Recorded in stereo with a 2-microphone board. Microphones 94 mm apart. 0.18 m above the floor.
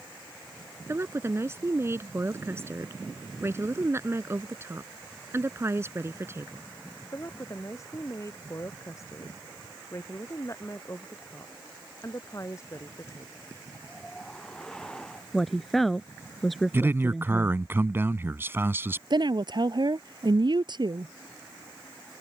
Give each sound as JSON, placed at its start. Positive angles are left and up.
{"t": 0.9, "sound": "a woman speaking", "side_deg": -30}
{"t": 7.1, "sound": "a woman speaking", "side_deg": 35}
{"t": 13.8, "sound": "a whoosh", "side_deg": 10}
{"t": 15.3, "sound": "a woman speaking", "side_deg": 0}
{"t": 16.7, "sound": "a man speaking", "side_deg": -25}
{"t": 19.1, "sound": "a woman speaking", "side_deg": -55}